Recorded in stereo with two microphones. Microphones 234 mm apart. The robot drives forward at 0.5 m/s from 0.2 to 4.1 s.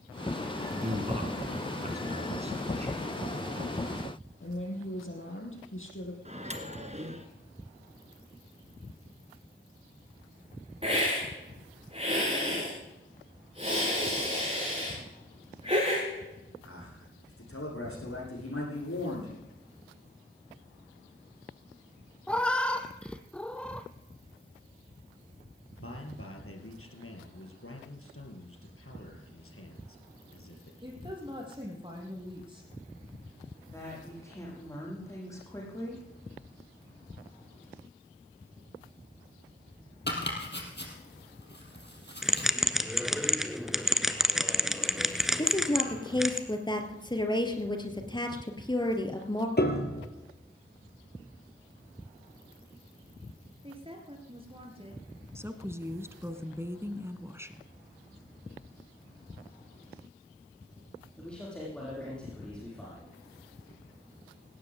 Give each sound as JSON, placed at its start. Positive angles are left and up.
{"t": 0.7, "sound": "a man speaking", "side_deg": -30, "distance_m": 1.9}
{"t": 4.4, "sound": "a woman speaking", "side_deg": 60, "distance_m": 4.0}
{"t": 6.2, "sound": "a microwave", "side_deg": -30, "distance_m": 1.6}
{"t": 10.8, "sound": "a hiss", "side_deg": -25, "distance_m": 9.0}
{"t": 16.6, "sound": "a man speaking", "side_deg": 70, "distance_m": 9.5}
{"t": 22.3, "sound": "a cat meowing", "side_deg": 5, "distance_m": 1.1}
{"t": 25.8, "sound": "a man speaking", "side_deg": 70, "distance_m": 3.5}
{"t": 30.8, "sound": "a woman speaking", "side_deg": -20, "distance_m": 5.5}
{"t": 33.7, "sound": "a woman speaking", "side_deg": 15, "distance_m": 7.5}
{"t": 40.1, "sound": "chopping", "side_deg": 50, "distance_m": 3.5}
{"t": 42.2, "sound": "a bell", "side_deg": 0, "distance_m": 1.0}
{"t": 45.4, "sound": "a woman speaking", "side_deg": 20, "distance_m": 2.5}
{"t": 49.6, "sound": "a piano", "side_deg": 45, "distance_m": 2.5}
{"t": 53.6, "sound": "a woman speaking", "side_deg": -25, "distance_m": 3.0}
{"t": 55.4, "sound": "a woman speaking", "side_deg": -10, "distance_m": 1.3}
{"t": 61.2, "sound": "a man speaking", "side_deg": 5, "distance_m": 7.0}